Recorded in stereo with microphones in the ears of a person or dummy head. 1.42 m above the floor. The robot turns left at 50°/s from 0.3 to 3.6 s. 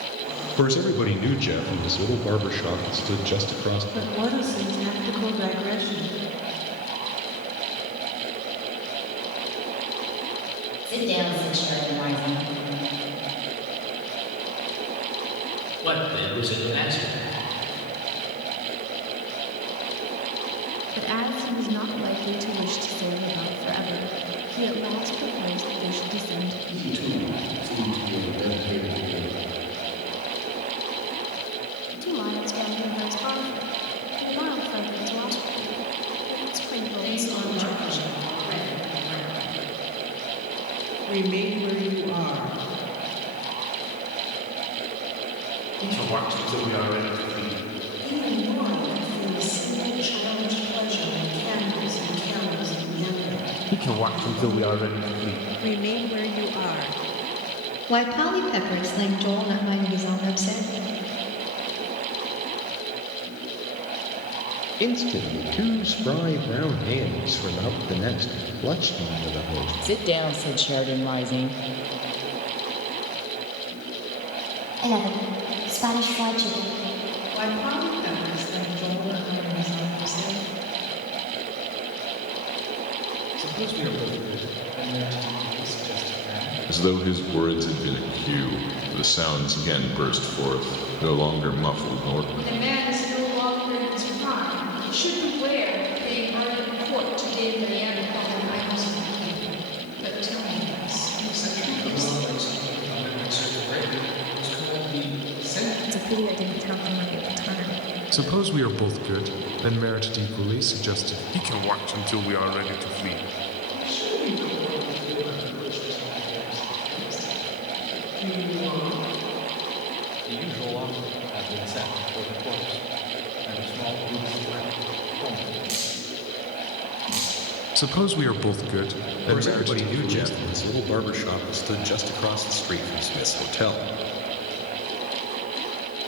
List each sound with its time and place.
0.6 s a man speaking: 100° left, 0.7 m; by 3.8 s 50° right, 0.7 m
3.9 s a woman speaking: 15° right (ahead or behind), 1.8 m
10.8 s a woman speaking: 35° left (ahead or behind), 6 m
15.8 s a man speaking: 25° left (ahead or behind), 3 m
21.0 s a woman speaking: 70° right (ahead or behind), 1.0 m
26.7 s a man speaking: 70° right (ahead or behind), 3 m
32.0 s a woman speaking: 90° left, 1.1 m
37.0 s a woman speaking: 10° left (ahead or behind), 4 m
41.1 s a woman speaking: 45° right (ahead or behind), 1.2 m
45.8 s a man speaking: 20° left (ahead or behind), 3.5 m
48.0 s a woman speaking: 85° left, 4 m
53.7 s a man speaking: 25° left (ahead or behind), 0.5 m
55.6 s a woman speaking: 50° left (ahead or behind), 0.5 m
57.9 s a woman speaking: 30° left (ahead or behind), 1.4 m
64.8 s a man speaking: 15° left (ahead or behind), 0.9 m
69.8 s a woman speaking: 30° left (ahead or behind), 0.7 m
74.8 s a woman speaking: 15° right (ahead or behind), 1.7 m
77.3 s a woman speaking: 35° left (ahead or behind), 4 m
83.4 s a man speaking: 40° right (ahead or behind), 2 m
86.7 s a man speaking: 20° left (ahead or behind), 0.9 m
92.3 s a woman speaking: 80° left, 4 m
98.1 s a woman speaking: 45° left (ahead or behind), 2.5 m
101.2 s a man speaking: 60° left (ahead or behind), 2 m
105.8 s a woman speaking: 55° right (ahead or behind), 1.0 m
108.1 s a man speaking: 75° right (ahead or behind), 0.6 m
111.3 s a man speaking: 65° left (ahead or behind), 0.6 m
113.7 s a woman speaking: 65° left (ahead or behind), 6 m
120.3 s a man speaking: 5° right (ahead or behind), 1.6 m
125.7 s dripping: 25° right (ahead or behind), 0.7 m
127.8 s a man speaking: 65° left (ahead or behind), 0.6 m
129.3 s a man speaking: 60° left (ahead or behind), 0.9 m